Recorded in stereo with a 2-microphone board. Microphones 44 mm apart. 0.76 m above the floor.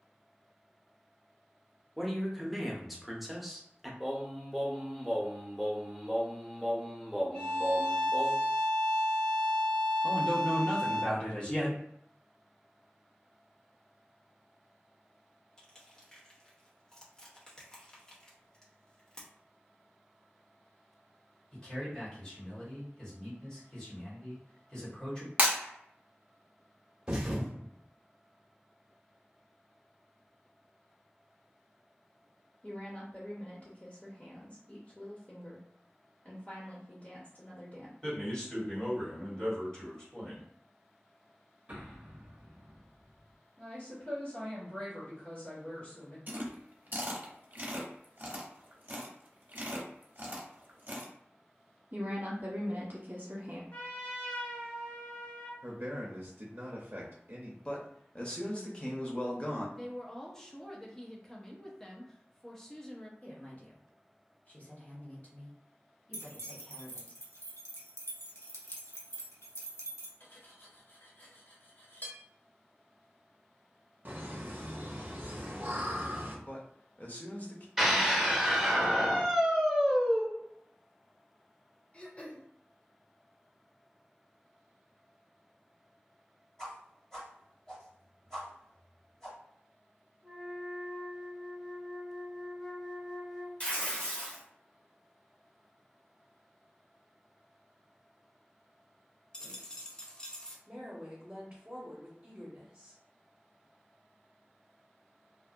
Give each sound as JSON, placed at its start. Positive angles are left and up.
{"t": 2.0, "sound": "a woman speaking", "side_deg": 0, "distance_m": 0.7}
{"t": 4.0, "sound": "singing", "side_deg": -5, "distance_m": 0.7}
{"t": 7.3, "sound": "a violin", "side_deg": 20, "distance_m": 1.9}
{"t": 10.0, "sound": "a man speaking", "side_deg": 25, "distance_m": 0.8}
{"t": 15.6, "sound": "crushing", "side_deg": 15, "distance_m": 0.7}
{"t": 21.5, "sound": "a man speaking", "side_deg": 15, "distance_m": 1.8}
{"t": 25.4, "sound": "breaking glass", "side_deg": -35, "distance_m": 1.2}
{"t": 27.1, "sound": "a thud", "side_deg": -20, "distance_m": 1.2}
{"t": 32.6, "sound": "a woman speaking", "side_deg": 35, "distance_m": 0.7}
{"t": 38.0, "sound": "a man speaking", "side_deg": 20, "distance_m": 1.8}
{"t": 41.7, "sound": "an explosion", "side_deg": -35, "distance_m": 1.0}
{"t": 43.6, "sound": "a woman speaking", "side_deg": 30, "distance_m": 1.5}
{"t": 46.3, "sound": "chewing", "side_deg": -45, "distance_m": 0.7}
{"t": 51.9, "sound": "a woman speaking", "side_deg": -50, "distance_m": 0.9}
{"t": 53.7, "sound": "a trumpet", "side_deg": 30, "distance_m": 0.8}
{"t": 55.6, "sound": "a man speaking", "side_deg": -55, "distance_m": 0.6}
{"t": 57.6, "sound": "a man speaking", "side_deg": 25, "distance_m": 0.8}
{"t": 59.8, "sound": "a woman speaking", "side_deg": 10, "distance_m": 0.7}
{"t": 63.2, "sound": "a woman speaking", "side_deg": 35, "distance_m": 1.0}
{"t": 66.1, "sound": "keys jangling", "side_deg": 75, "distance_m": 0.6}
{"t": 70.2, "sound": "cutlery clinking", "side_deg": 50, "distance_m": 1.3}
{"t": 74.0, "sound": "laughter", "side_deg": -45, "distance_m": 0.8}
{"t": 76.5, "sound": "a man speaking", "side_deg": 40, "distance_m": 0.7}
{"t": 77.8, "sound": "a scream", "side_deg": -10, "distance_m": 0.9}
{"t": 81.9, "sound": "throat clearing", "side_deg": 30, "distance_m": 0.5}
{"t": 86.6, "sound": "a whoosh", "side_deg": 10, "distance_m": 1.7}
{"t": 90.2, "sound": "a flute", "side_deg": -10, "distance_m": 0.8}
{"t": 93.6, "sound": "tearing paper", "side_deg": 30, "distance_m": 1.0}
{"t": 99.3, "sound": "a dropped coin", "side_deg": 20, "distance_m": 0.6}
{"t": 100.7, "sound": "a woman speaking", "side_deg": -20, "distance_m": 0.9}